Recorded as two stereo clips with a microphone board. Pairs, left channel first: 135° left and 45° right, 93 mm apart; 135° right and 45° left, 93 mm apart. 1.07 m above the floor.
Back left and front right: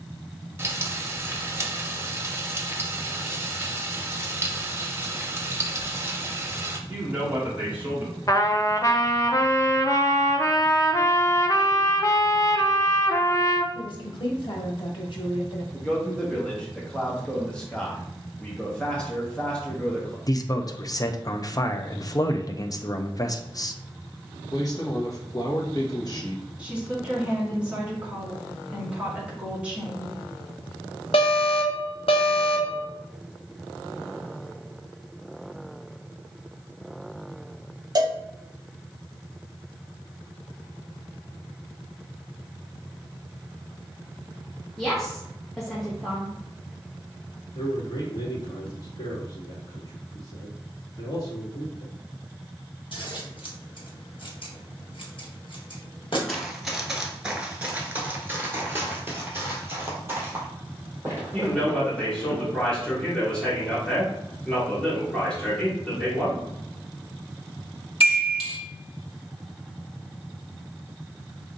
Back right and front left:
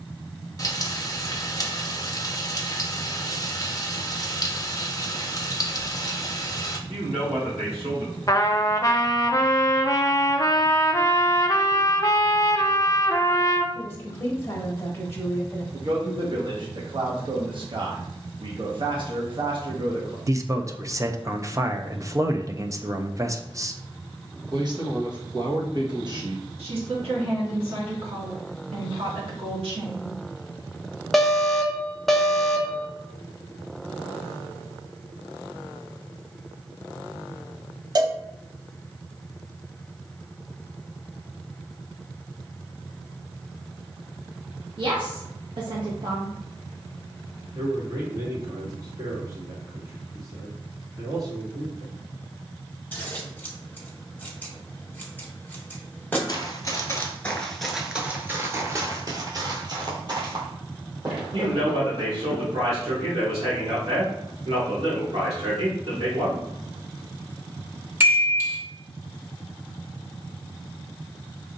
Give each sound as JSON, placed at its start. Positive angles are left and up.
{"t": 0.6, "sound": "frying", "azimuth_deg": -100, "distance_m": 0.7}
{"t": 6.9, "sound": "a man speaking", "azimuth_deg": 25, "distance_m": 2.5}
{"t": 8.3, "sound": "a trumpet", "azimuth_deg": 180, "distance_m": 0.5}
{"t": 13.8, "sound": "a woman speaking", "azimuth_deg": 160, "distance_m": 1.3}
{"t": 15.7, "sound": "a man speaking", "azimuth_deg": 55, "distance_m": 1.2}
{"t": 20.3, "sound": "a man speaking", "azimuth_deg": 95, "distance_m": 0.5}
{"t": 24.5, "sound": "a man speaking", "azimuth_deg": 85, "distance_m": 1.3}
{"t": 26.6, "sound": "a woman speaking", "azimuth_deg": 30, "distance_m": 2.0}
{"t": 31.1, "sound": "an alarm", "azimuth_deg": 140, "distance_m": 0.7}
{"t": 38.0, "sound": "a cowbell", "azimuth_deg": 0, "distance_m": 0.6}
{"t": 44.8, "sound": "a woman speaking", "azimuth_deg": 50, "distance_m": 1.1}
{"t": 47.5, "sound": "a man speaking", "azimuth_deg": 95, "distance_m": 2.5}
{"t": 52.9, "sound": "scissors", "azimuth_deg": 155, "distance_m": 1.2}
{"t": 56.3, "sound": "running footsteps", "azimuth_deg": -140, "distance_m": 1.3}
{"t": 61.3, "sound": "a man speaking", "azimuth_deg": 55, "distance_m": 2.0}
{"t": 68.0, "sound": "a chime", "azimuth_deg": 110, "distance_m": 2.0}